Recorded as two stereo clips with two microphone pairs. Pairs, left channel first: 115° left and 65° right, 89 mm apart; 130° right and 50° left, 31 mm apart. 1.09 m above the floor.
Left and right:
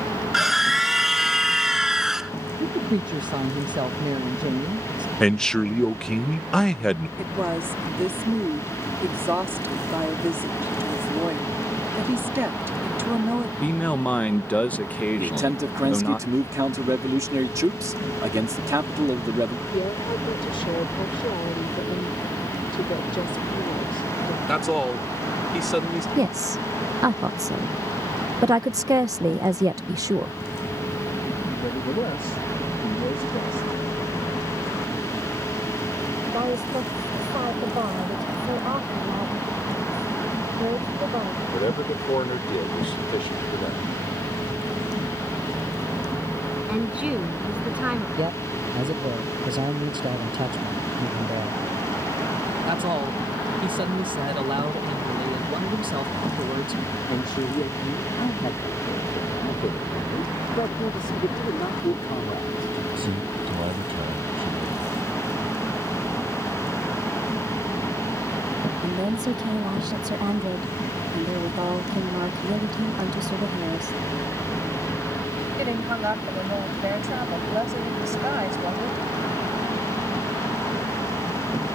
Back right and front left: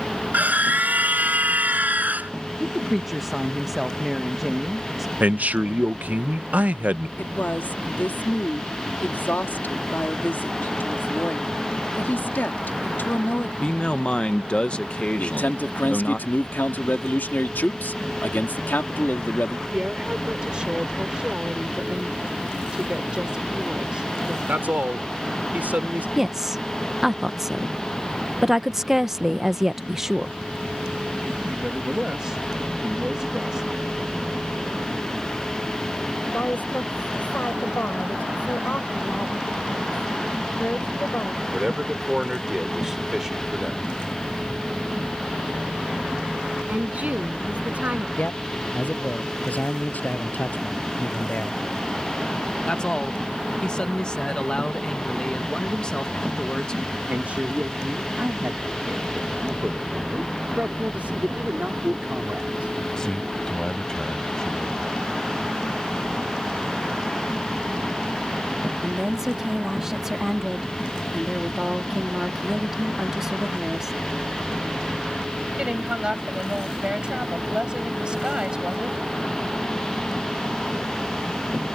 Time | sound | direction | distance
0.3 | a scream | 25° left | ?
2.6 | a woman speaking | 30° right | ?
5.2 | a man speaking | 35° left | ?
7.2 | a woman speaking | 130° right | ?
13.6 | a man speaking | 175° right | ?
15.2 | a man speaking | 115° right | ?
19.7 | a woman speaking | 110° left | ?
24.5 | a man speaking | 30° left | ?
26.2 | a woman speaking | 25° right | ?
31.6 | a man speaking | 115° left | ?
36.3 | a woman speaking | 100° right | ?
41.5 | a man speaking | 125° left | ?
46.7 | a woman speaking | 15° left | ?
48.2 | a man speaking | 95° right | ?
52.7 | a man speaking | 70° right | ?
57.1 | a man speaking | 90° left | ?
63.0 | a man speaking | 60° right | ?
68.8 | a woman speaking | 20° right | ?
75.6 | a woman speaking | 10° right | ?